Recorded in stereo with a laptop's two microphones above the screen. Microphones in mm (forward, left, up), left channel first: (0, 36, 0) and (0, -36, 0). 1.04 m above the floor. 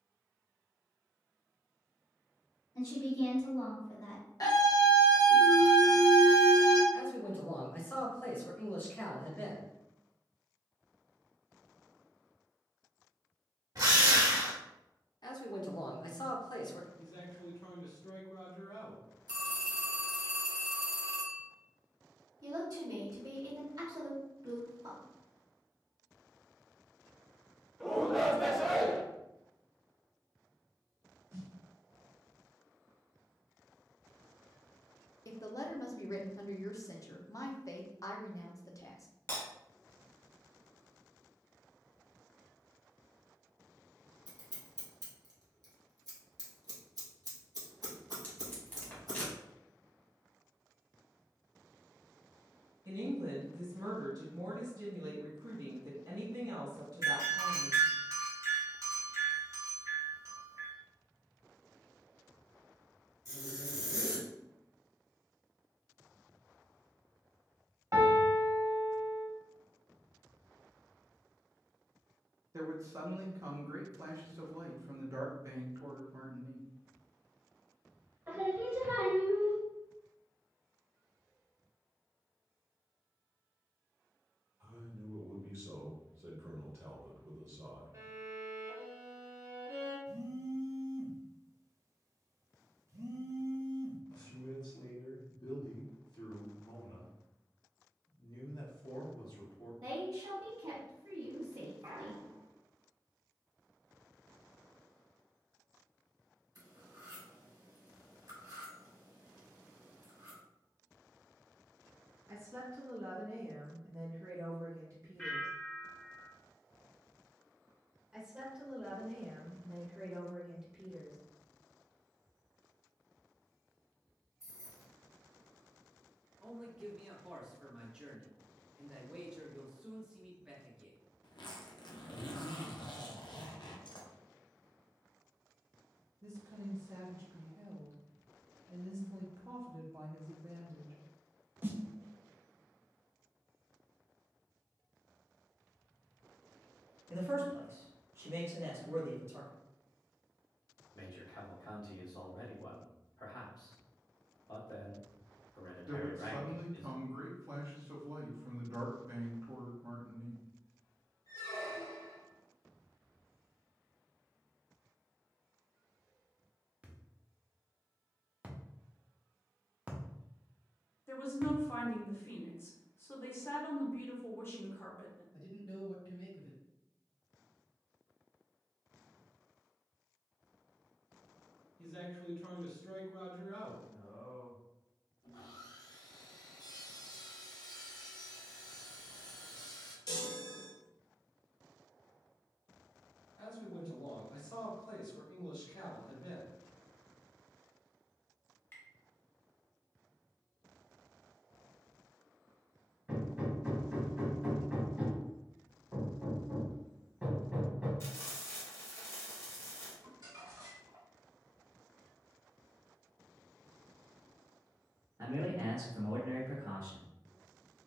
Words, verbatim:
And she began to long for that. As we went along, I saw a place where English Cal had been. As we went along, I saw a place where... He's actually trying to strike Roger out. He looked to me to be in an absolute blue fog. If the letter must be written under your censure, my fate, I renounce the task. In England, this murder did more to stimulate recruiting than anything else up to that time. There would suddenly come great flashes of light from the dark bank toward Martinique. I knew it would be so, said Colonel Talbot with a sigh. A few minutes later, Billy, through Mona, knew that Ford was reported. They shall be kept for you safely. I slept till eleven a m and then hurried over again to Peters. I slept till eleven a m and then hurried over again to Peters. Only give me a horse for my journey, and I wager you'll soon see me back again. This cunning savage beheld, and instantly profited by his advantage. In the first place, she makes a nest worthy of its owner. Major Cavalcanti is already one, perhaps. But then, hereditary rank. There would suddenly come great flashes of light from the dark bank toward Martinique. There was no finding the phoenix, so they sat on the beautiful wishing carpet. I didn't know what to make of it. He's actually trying to strike Roger out. No. As we went along, I saw a place where English Cal had been. I merely ask from ordinary precaution.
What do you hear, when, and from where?
2.8 s a woman speaking: 60° left (ahead or behind), 1.2 m
4.4 s a scream: 55° left (ahead or behind), 1.1 m
6.9 s a man speaking: 25° left (ahead or behind), 0.6 m
13.8 s a drill: 55° right (ahead or behind), 1.7 m
15.2 s a man speaking: 70° left (ahead or behind), 0.6 m
17.0 s a man speaking: 60° left (ahead or behind), 0.9 m
19.3 s a phone ringing: 65° right (ahead or behind), 0.9 m
22.4 s a woman speaking: 55° right (ahead or behind), 1.6 m
27.8 s a shout: centre (ahead or behind), 0.5 m
31.3 s a snare drum: 35° right (ahead or behind), 0.9 m
35.2 s a woman speaking: 45° left (ahead or behind), 0.5 m
39.3 s breaking glass: 35° left (ahead or behind), 2.0 m
44.3 s scissors: 55° right (ahead or behind), 1.2 m
48.2 s tape being pulled: 25° left (ahead or behind), 0.9 m
52.9 s a woman speaking: 65° right (ahead or behind), 1.6 m
57.0 s a doorbell: 45° right (ahead or behind), 1.0 m
63.2 s a zipper: 60° right (ahead or behind), 2.0 m
67.9 s a piano: 50° right (ahead or behind), 1.1 m
72.5 s a man speaking: 40° right (ahead or behind), 0.8 m
78.3 s singing: 30° right (ahead or behind), 0.6 m
84.6 s a man speaking: 40° right (ahead or behind), 0.6 m
87.9 s a violin: 45° right (ahead or behind), 1.6 m
90.1 s a phone buzzing: 45° right (ahead or behind), 0.5 m
94.1 s a man speaking: 75° left (ahead or behind), 1.3 m
99.8 s a woman speaking: 75° right (ahead or behind), 1.3 m
101.8 s a clunk: 55° right (ahead or behind), 0.6 m
106.5 s cutlery clinking: 65° right (ahead or behind), 1.9 m
112.3 s a woman speaking: 45° right (ahead or behind), 1.2 m
115.2 s a bell: 15° left (ahead or behind), 1.0 m
118.1 s a woman speaking: 10° right (ahead or behind), 1.2 m
124.4 s keys jangling: 45° left (ahead or behind), 1.8 m
126.4 s a man speaking: 10° right (ahead or behind), 1.0 m
131.2 s a zipper: 80° left, 0.5 m
136.2 s a woman speaking: 35° right (ahead or behind), 0.6 m
141.6 s a snare drum: 30° right (ahead or behind), 0.5 m
147.1 s a man speaking: 35° right (ahead or behind), 1.1 m
150.9 s a man speaking: 65° left (ahead or behind), 1.2 m
155.9 s a man speaking: 40° right (ahead or behind), 1.2 m
161.3 s a squeak: 60° left (ahead or behind), 1.3 m
166.8 s a thud: 20° right (ahead or behind), 0.6 m
171.1 s a woman speaking: 35° left (ahead or behind), 0.8 m
175.3 s a man speaking: 75° left (ahead or behind), 1.4 m
181.8 s a man speaking: 15° left (ahead or behind), 1.0 m
183.9 s a man speaking: 20° left (ahead or behind), 0.6 m
185.2 s sawing: 65° left (ahead or behind), 0.6 m
190.1 s a chime: 65° left (ahead or behind), 0.6 m
193.4 s a man speaking: 70° left (ahead or behind), 1.2 m
198.7 s tapping: 30° left (ahead or behind), 0.7 m
203.1 s hammering: 20° right (ahead or behind), 0.8 m
208.0 s frying: 35° left (ahead or behind), 1.1 m
210.0 s crumpling: 60° right (ahead or behind), 1.8 m
215.2 s a man speaking: 45° right (ahead or behind), 1.7 m